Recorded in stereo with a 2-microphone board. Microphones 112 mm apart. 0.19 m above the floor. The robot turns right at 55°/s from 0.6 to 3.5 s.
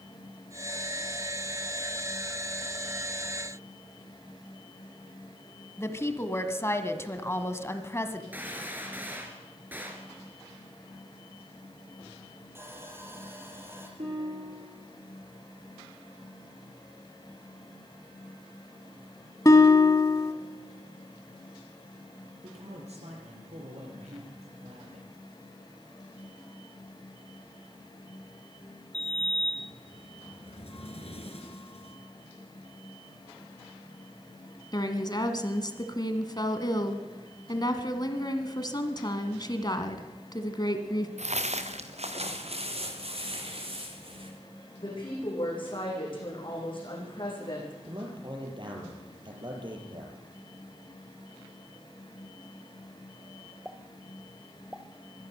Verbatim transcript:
The people were excited to an almost unprecedented. During his absence, the queen fell ill, and after lingering for some time, she died, to the great grief. The people were excited to an almost unprecedented. Mark pointed down at Ludgate Hill.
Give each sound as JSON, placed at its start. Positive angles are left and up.
{"t": 5.8, "sound": "a woman speaking", "side_deg": 25, "distance_m": 1.5}
{"t": 8.3, "sound": "a gunshot", "side_deg": -15, "distance_m": 3.0}
{"t": 12.6, "sound": "sawing", "side_deg": -20, "distance_m": 4.0}
{"t": 14.0, "sound": "a guitar", "side_deg": -70, "distance_m": 9.0}
{"t": 19.4, "sound": "a guitar", "side_deg": 30, "distance_m": 1.4}
{"t": 22.4, "sound": "a man speaking", "side_deg": -75, "distance_m": 6.5}
{"t": 28.9, "sound": "a sliding door", "side_deg": 65, "distance_m": 2.5}
{"t": 34.7, "sound": "a woman speaking", "side_deg": 40, "distance_m": 2.0}
{"t": 41.2, "sound": "footsteps", "side_deg": -85, "distance_m": 1.4}
{"t": 44.8, "sound": "a woman speaking", "side_deg": 50, "distance_m": 9.5}
{"t": 47.8, "sound": "a man speaking", "side_deg": -45, "distance_m": 4.5}
{"t": 53.6, "sound": "a pop", "side_deg": -10, "distance_m": 1.6}